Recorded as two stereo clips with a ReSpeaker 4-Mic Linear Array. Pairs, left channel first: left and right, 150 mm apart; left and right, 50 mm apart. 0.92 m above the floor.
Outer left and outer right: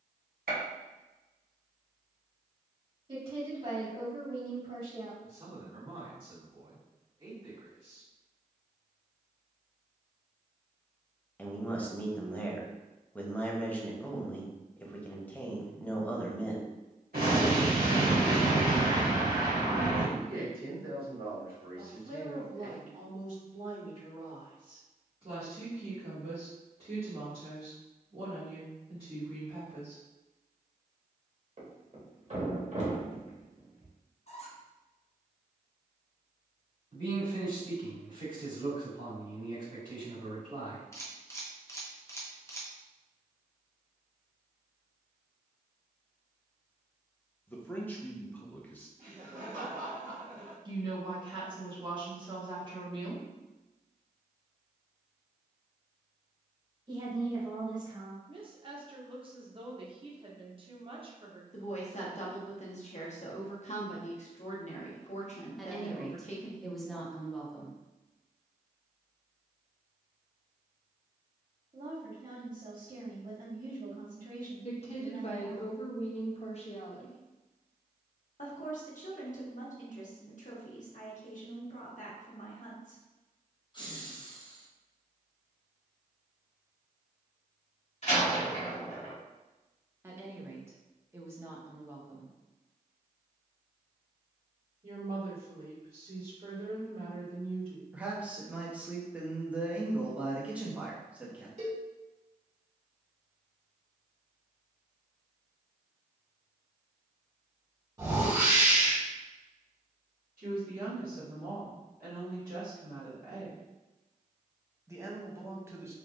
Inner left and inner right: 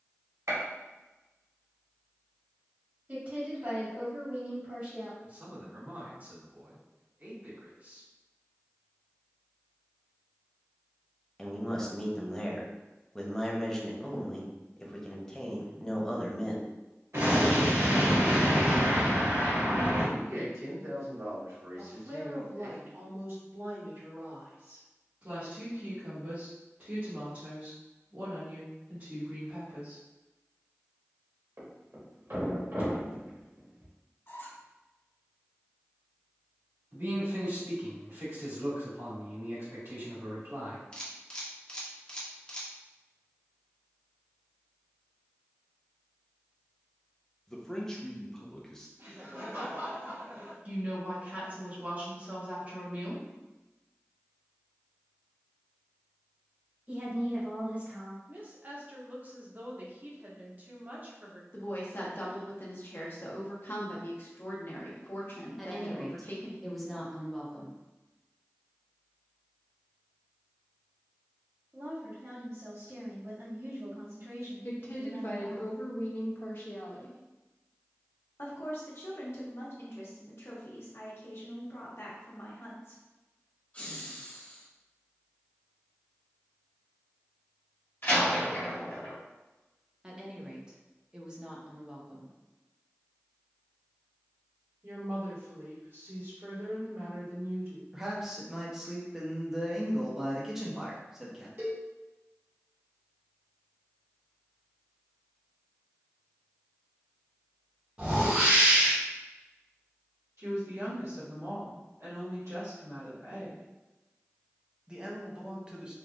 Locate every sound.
0.5 s a gunshot: 75° right (ahead or behind), 1.0 m
3.1 s a woman speaking: 40° right (ahead or behind), 1.7 m
5.2 s a man speaking: 35° right (ahead or behind), 1.9 m
11.4 s a man speaking: 10° left (ahead or behind), 0.6 m
17.1 s an explosion: 80° right, 1.6 m
20.2 s a man speaking: 80° right, 1.2 m
21.8 s a woman speaking: 60° right (ahead or behind), 1.8 m
25.2 s a woman speaking: 35° right (ahead or behind), 1.4 m
31.6 s a thud: 50° right (ahead or behind), 1.0 m
34.3 s a squeak: 45° left (ahead or behind), 0.5 m
36.9 s a man speaking: 60° right (ahead or behind), 1.9 m
40.9 s a camera shutter: 20° left (ahead or behind), 0.7 m
47.5 s a man speaking: 10° left (ahead or behind), 0.6 m
49.0 s laughter: 60° right (ahead or behind), 1.5 m
50.6 s a woman speaking: 30° right (ahead or behind), 1.1 m
56.9 s a woman speaking: 30° right (ahead or behind), 0.9 m
58.3 s a woman speaking: 35° right (ahead or behind), 0.7 m
61.5 s a woman speaking: 50° left (ahead or behind), 0.8 m
65.6 s a woman speaking: centre (ahead or behind), 0.8 m
71.7 s a woman speaking: 65° right (ahead or behind), 1.5 m
74.6 s a woman speaking: 45° left (ahead or behind), 0.7 m
78.4 s a woman speaking: 55° left (ahead or behind), 1.0 m
83.7 s laughter: 30° left (ahead or behind), 1.0 m
88.0 s a door slam: 50° left (ahead or behind), 1.3 m
90.0 s a woman speaking: 15° right (ahead or behind), 0.7 m
94.8 s a woman speaking: 70° right (ahead or behind), 1.6 m
97.9 s a man speaking: 10° right (ahead or behind), 0.8 m
101.6 s a cowbell: 45° right (ahead or behind), 1.4 m
108.0 s a whoosh: 25° right (ahead or behind), 1.4 m
110.4 s a woman speaking: 75° right (ahead or behind), 1.4 m
114.9 s a man speaking: 20° right (ahead or behind), 0.7 m